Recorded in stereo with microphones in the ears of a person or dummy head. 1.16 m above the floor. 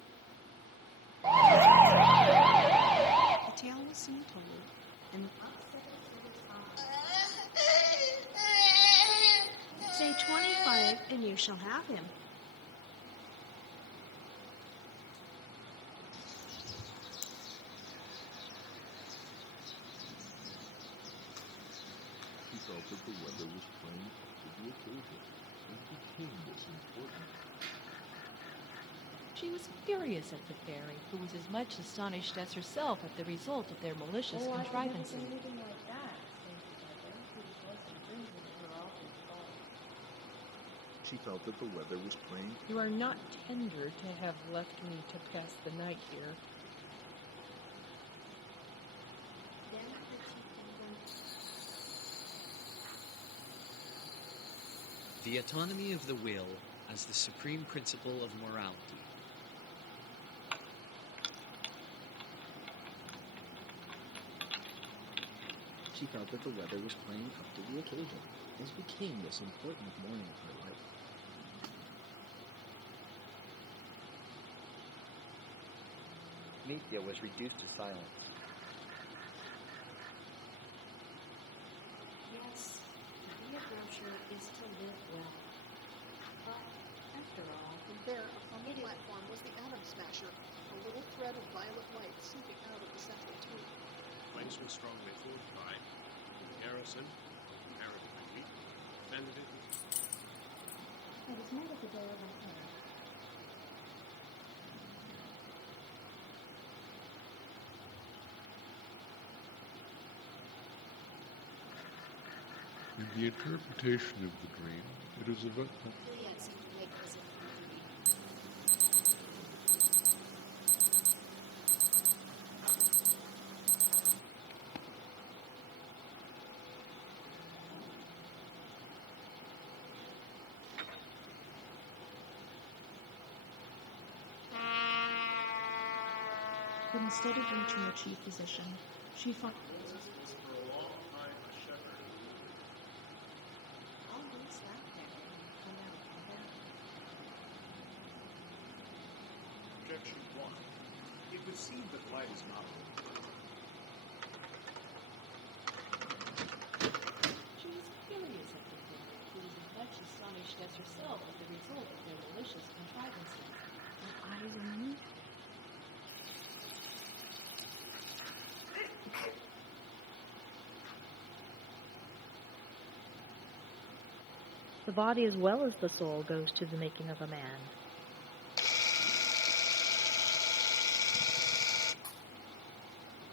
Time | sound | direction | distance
1.2 | a siren | 20° right (ahead or behind) | 2 m
3.5 | a woman speaking | 75° left (ahead or behind) | 1.1 m
5.4 | a woman speaking | 85° left | 6.5 m
6.8 | a baby crying | 90° left | 1.8 m
9.9 | a woman speaking | 60° left (ahead or behind) | 1.4 m
16.1 | a bird | 55° left (ahead or behind) | 2.5 m
22.4 | a man speaking | 20° left (ahead or behind) | 0.7 m
27.4 | a crack | 50° right (ahead or behind) | 2 m
29.4 | a woman speaking | centre (ahead or behind) | 0.9 m
34.3 | a woman speaking | 15° left (ahead or behind) | 3 m
41.0 | a man speaking | 25° right (ahead or behind) | 1.1 m
42.7 | a woman speaking | 25° left (ahead or behind) | 0.6 m
49.6 | a woman speaking | 80° left | 5 m
51.1 | laughter | 75° left (ahead or behind) | 5 m
55.2 | a man speaking | 40° left (ahead or behind) | 0.5 m
60.5 | keys jangling | 5° right (ahead or behind) | 1.1 m
65.9 | a man speaking | 25° right (ahead or behind) | 0.6 m
71.6 | a splash | 80° right | 0.6 m
76.6 | a man speaking | 10° right (ahead or behind) | 0.9 m
82.3 | a woman speaking | 40° left (ahead or behind) | 3.5 m
87.9 | a woman speaking | 30° right (ahead or behind) | 1.9 m
94.2 | a man speaking | 60° left (ahead or behind) | 1.0 m
99.7 | keys jangling | 70° left (ahead or behind) | 0.9 m
101.3 | a woman speaking | 35° left (ahead or behind) | 1.9 m
107.5 | a phone buzzing | 70° left (ahead or behind) | 8.5 m
113.0 | a man speaking | 45° left (ahead or behind) | 0.9 m
116.0 | a woman speaking | 85° right | 3.5 m
118.0 | an alarm | 75° right (ahead or behind) | 0.8 m
124.5 | a crack | 65° left (ahead or behind) | 2.5 m
130.8 | a piano | 55° right (ahead or behind) | 6 m
134.5 | a trumpet | 60° left (ahead or behind) | 2.5 m
136.9 | a woman speaking | 55° left (ahead or behind) | 1.4 m
139.6 | a man speaking | 85° left | 6 m
144.1 | a woman speaking | 50° left (ahead or behind) | 3 m
149.8 | a man speaking | 45° left (ahead or behind) | 2.5 m
153.0 | typing on a keyboard | 85° right | 4 m
156.3 | a rattle | 70° right (ahead or behind) | 1.1 m
157.6 | a woman speaking | 35° right (ahead or behind) | 3.5 m
164.0 | a woman speaking | 15° right (ahead or behind) | 0.7 m
166.1 | frying | 5° left (ahead or behind) | 5.5 m
168.7 | a sneeze | 80° left | 1.6 m
174.9 | a woman speaking | 15° right (ahead or behind) | 0.6 m
178.6 | a camera shutter | 15° left (ahead or behind) | 0.8 m
182.0 | a pop | 20° left (ahead or behind) | 4 m